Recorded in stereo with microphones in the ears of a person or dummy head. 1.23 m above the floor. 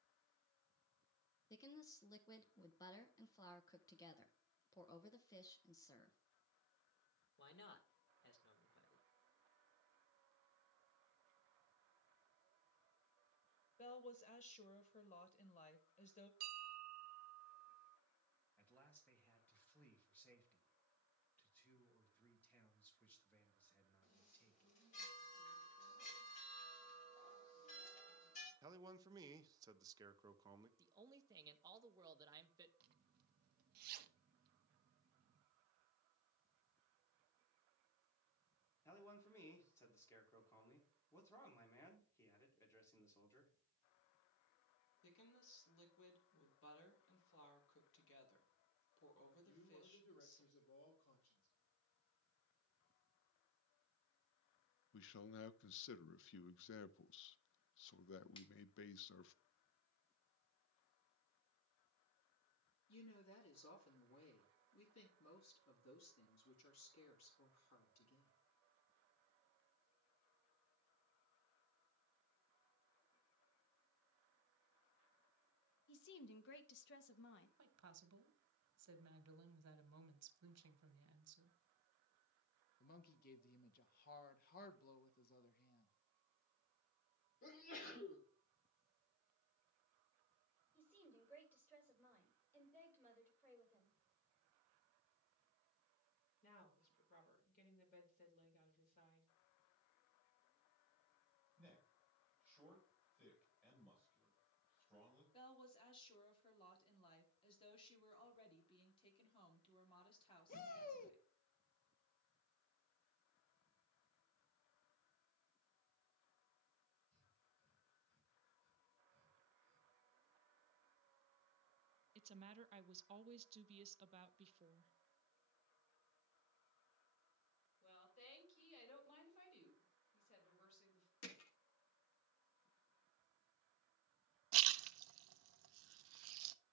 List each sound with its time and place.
1.5 s a woman speaking: 15° left (ahead or behind), 0.8 m
7.4 s a man speaking: 60° left (ahead or behind), 1.4 m
13.8 s a woman speaking: 40° left (ahead or behind), 1.1 m
16.4 s a bell: 40° right (ahead or behind), 0.7 m
18.6 s a man speaking: 5° left (ahead or behind), 1.9 m
24.0 s a chime: 35° left (ahead or behind), 5 m
28.6 s a man speaking: 20° right (ahead or behind), 0.7 m
30.8 s a man speaking: 20° right (ahead or behind), 0.9 m
32.8 s a zipper: 50° right (ahead or behind), 0.8 m
38.9 s a man speaking: 15° left (ahead or behind), 3 m
45.0 s a woman speaking: 65° left (ahead or behind), 3 m
49.4 s a man speaking: 80° left, 2.5 m
54.9 s a man speaking: 65° left (ahead or behind), 0.6 m
58.4 s a snare drum: 25° left (ahead or behind), 0.6 m
62.9 s a woman speaking: 75° left (ahead or behind), 3 m
75.9 s a woman speaking: 60° left (ahead or behind), 1.3 m
77.6 s a woman speaking: 75° right (ahead or behind), 1.7 m
82.8 s a woman speaking: 45° left (ahead or behind), 1.3 m
87.4 s a sneeze: 40° left (ahead or behind), 3 m
90.7 s a woman speaking: 10° left (ahead or behind), 5.5 m
96.4 s a woman speaking: 45° left (ahead or behind), 5 m
101.6 s a man speaking: 10° left (ahead or behind), 6.5 m
105.3 s a woman speaking: 25° left (ahead or behind), 3 m
110.5 s a shout: 45° left (ahead or behind), 1.2 m
117.1 s breathing: 5° left (ahead or behind), 7 m
122.2 s a woman speaking: 35° right (ahead or behind), 0.7 m
127.8 s a woman speaking: 35° left (ahead or behind), 6 m
131.2 s hammering: 80° left, 2 m
134.5 s a splash: 70° right (ahead or behind), 0.6 m